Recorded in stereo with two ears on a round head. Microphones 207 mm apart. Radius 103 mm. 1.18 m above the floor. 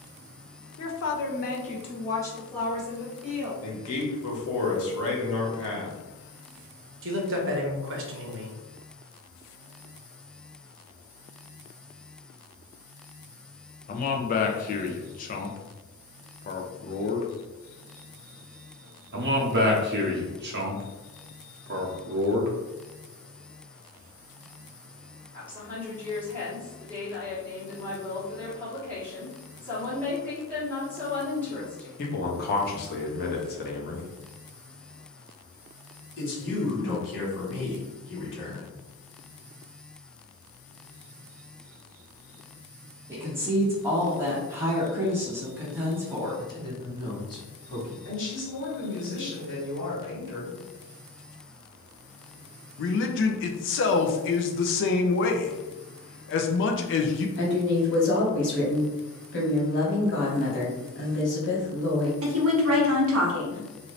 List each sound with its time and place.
0.8 s a woman speaking: 70° left (ahead or behind), 0.7 m; by 3.5 s 5° right (ahead or behind), 1.4 m
3.6 s a man speaking: 65° left (ahead or behind), 1.1 m
7.0 s a man speaking: 55° right (ahead or behind), 0.7 m
13.9 s a man speaking: 35° left (ahead or behind), 0.6 m
19.1 s a man speaking: 45° right (ahead or behind), 0.8 m
25.3 s a woman speaking: 10° left (ahead or behind), 1.4 m
32.0 s a man speaking: 45° left (ahead or behind), 0.7 m
36.2 s a man speaking: 55° left (ahead or behind), 1.6 m
43.1 s a woman speaking: 10° right (ahead or behind), 1.4 m
46.4 s a man speaking: 20° left (ahead or behind), 1.0 m
48.0 s a woman speaking: 55° left (ahead or behind), 1.5 m
52.8 s a man speaking: 55° left (ahead or behind), 0.5 m
57.4 s a woman speaking: 50° left (ahead or behind), 1.2 m
62.2 s a woman speaking: 65° right (ahead or behind), 1.0 m